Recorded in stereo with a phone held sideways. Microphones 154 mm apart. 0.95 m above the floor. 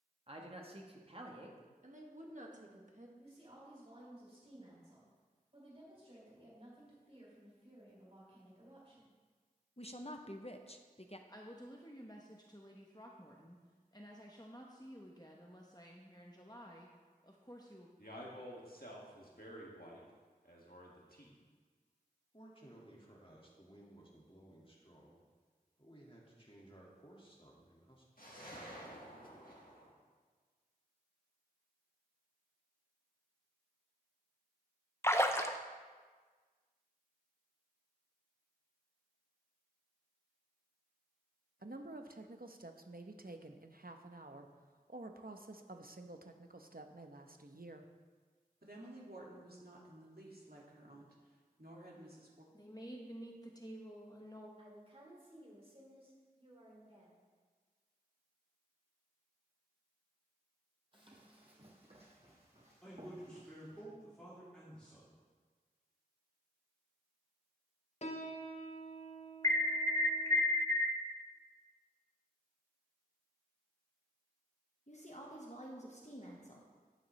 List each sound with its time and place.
0.3 s a man speaking: 40° right (ahead or behind), 1.1 m
1.8 s a woman speaking: 55° right (ahead or behind), 1.4 m
3.2 s a woman speaking: 40° right (ahead or behind), 4.5 m
9.8 s a woman speaking: 40° left (ahead or behind), 0.6 m
11.3 s a woman speaking: 25° left (ahead or behind), 0.8 m
18.0 s a man speaking: 75° left (ahead or behind), 1.8 m
22.3 s a man speaking: 35° left (ahead or behind), 1.8 m
28.2 s a whoosh: 65° left (ahead or behind), 1.7 m
35.0 s a splash: 15° left (ahead or behind), 0.5 m
41.6 s a woman speaking: 70° right (ahead or behind), 0.7 m
48.6 s a woman speaking: 80° right, 2 m
52.5 s a woman speaking: 25° left (ahead or behind), 1.3 m
54.6 s a woman speaking: 40° right (ahead or behind), 2.5 m
60.9 s running footsteps: 30° right (ahead or behind), 2.0 m; by 63.8 s 45° right (ahead or behind), 4 m
62.8 s a man speaking: 5° left (ahead or behind), 2.5 m
68.0 s a piano: 45° left (ahead or behind), 0.7 m
69.4 s an alarm: 20° left (ahead or behind), 1.1 m
74.9 s a woman speaking: 50° left (ahead or behind), 1.1 m